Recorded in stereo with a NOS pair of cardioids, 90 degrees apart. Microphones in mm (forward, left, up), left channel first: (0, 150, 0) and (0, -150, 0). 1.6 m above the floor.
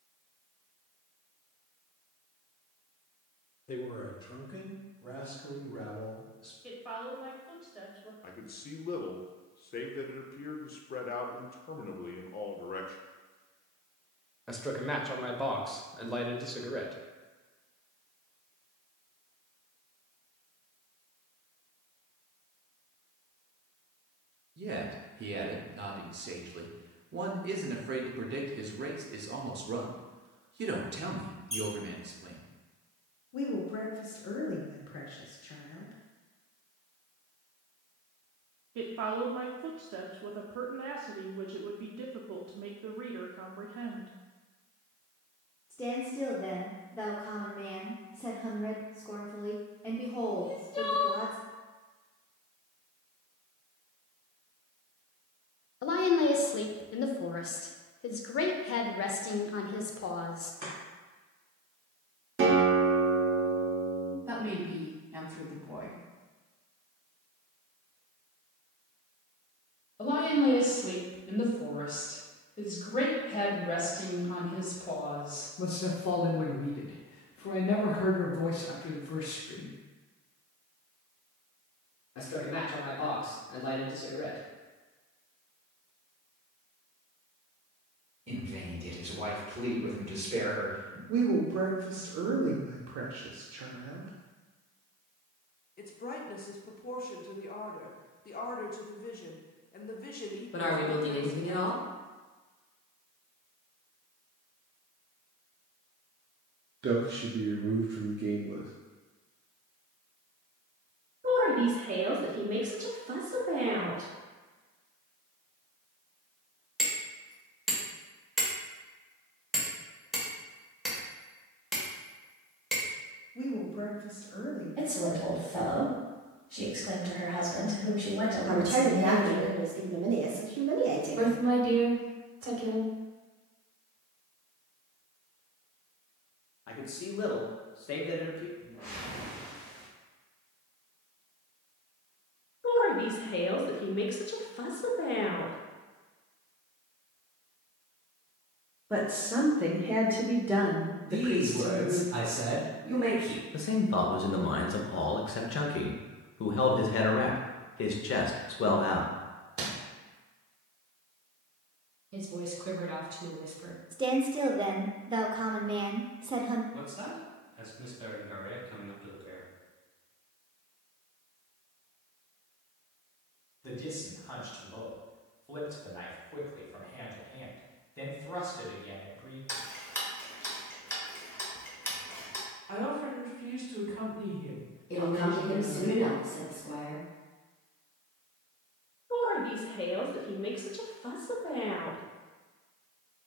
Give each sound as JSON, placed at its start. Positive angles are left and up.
{"t": 3.7, "sound": "a man speaking", "azimuth_deg": 30, "distance_m": 0.6}
{"t": 6.6, "sound": "a woman speaking", "azimuth_deg": 0, "distance_m": 1.8}
{"t": 8.2, "sound": "a man speaking", "azimuth_deg": 35, "distance_m": 0.6}
{"t": 14.5, "sound": "a man speaking", "azimuth_deg": 0, "distance_m": 0.7}
{"t": 24.6, "sound": "a man speaking", "azimuth_deg": -35, "distance_m": 0.7}
{"t": 31.5, "sound": "a squeak", "azimuth_deg": -20, "distance_m": 1.7}
{"t": 33.3, "sound": "a woman speaking", "azimuth_deg": 65, "distance_m": 0.7}
{"t": 38.8, "sound": "a woman speaking", "azimuth_deg": -70, "distance_m": 0.5}
{"t": 45.7, "sound": "a woman speaking", "azimuth_deg": 10, "distance_m": 0.7}
{"t": 50.4, "sound": "crying", "azimuth_deg": 15, "distance_m": 0.7}
{"t": 55.8, "sound": "a woman speaking", "azimuth_deg": 50, "distance_m": 0.6}
{"t": 60.6, "sound": "chopping", "azimuth_deg": -25, "distance_m": 2.0}
{"t": 62.4, "sound": "a guitar", "azimuth_deg": -45, "distance_m": 0.9}
{"t": 64.3, "sound": "a woman speaking", "azimuth_deg": -10, "distance_m": 1.5}
{"t": 70.0, "sound": "a woman speaking", "azimuth_deg": 25, "distance_m": 1.3}
{"t": 75.6, "sound": "a man speaking", "azimuth_deg": 50, "distance_m": 0.6}
{"t": 82.2, "sound": "a man speaking", "azimuth_deg": 65, "distance_m": 1.1}
{"t": 88.3, "sound": "a man speaking", "azimuth_deg": -25, "distance_m": 1.5}
{"t": 91.1, "sound": "a woman speaking", "azimuth_deg": -70, "distance_m": 0.6}
{"t": 95.8, "sound": "a woman speaking", "azimuth_deg": 35, "distance_m": 0.7}
{"t": 100.5, "sound": "a man speaking", "azimuth_deg": 45, "distance_m": 1.0}
{"t": 106.8, "sound": "a man speaking", "azimuth_deg": -40, "distance_m": 0.5}
{"t": 111.2, "sound": "a woman speaking", "azimuth_deg": -25, "distance_m": 0.8}
{"t": 116.8, "sound": "hammering", "azimuth_deg": 0, "distance_m": 1.2}
{"t": 123.3, "sound": "a woman speaking", "azimuth_deg": 20, "distance_m": 1.2}
{"t": 124.8, "sound": "a woman speaking", "azimuth_deg": 5, "distance_m": 1.8}
{"t": 128.5, "sound": "a woman speaking", "azimuth_deg": -60, "distance_m": 0.6}
{"t": 131.2, "sound": "a woman speaking", "azimuth_deg": -50, "distance_m": 1.1}
{"t": 136.7, "sound": "a man speaking", "azimuth_deg": 65, "distance_m": 0.7}
{"t": 138.6, "sound": "a whoosh", "azimuth_deg": 10, "distance_m": 1.6}
{"t": 142.6, "sound": "a woman speaking", "azimuth_deg": 40, "distance_m": 0.8}
{"t": 148.9, "sound": "a woman speaking", "azimuth_deg": -5, "distance_m": 1.0}
{"t": 151.1, "sound": "a man speaking", "azimuth_deg": -60, "distance_m": 1.1}
{"t": 153.5, "sound": "a man speaking", "azimuth_deg": 50, "distance_m": 0.7}
{"t": 159.6, "sound": "crumpling", "azimuth_deg": -50, "distance_m": 0.7}
{"t": 162.1, "sound": "a woman speaking", "azimuth_deg": -55, "distance_m": 1.5}
{"t": 163.9, "sound": "a woman speaking", "azimuth_deg": -15, "distance_m": 0.5}
{"t": 166.7, "sound": "a man speaking", "azimuth_deg": -20, "distance_m": 1.9}
{"t": 173.6, "sound": "a man speaking", "azimuth_deg": 10, "distance_m": 1.7}
{"t": 179.5, "sound": "ticking", "azimuth_deg": 10, "distance_m": 0.7}
{"t": 182.7, "sound": "a woman speaking", "azimuth_deg": -45, "distance_m": 1.7}
{"t": 184.9, "sound": "a woman speaking", "azimuth_deg": 35, "distance_m": 1.5}
{"t": 189.1, "sound": "a woman speaking", "azimuth_deg": 15, "distance_m": 1.0}